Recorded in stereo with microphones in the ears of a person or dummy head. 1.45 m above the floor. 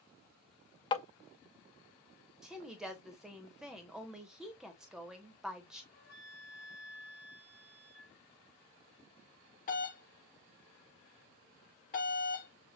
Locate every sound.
0.9 s tapping: 25° left (ahead or behind), 0.6 m
2.4 s a woman speaking: centre (ahead or behind), 1.1 m
5.9 s a flute: 60° left (ahead or behind), 4 m
9.7 s a doorbell: 40° left (ahead or behind), 0.9 m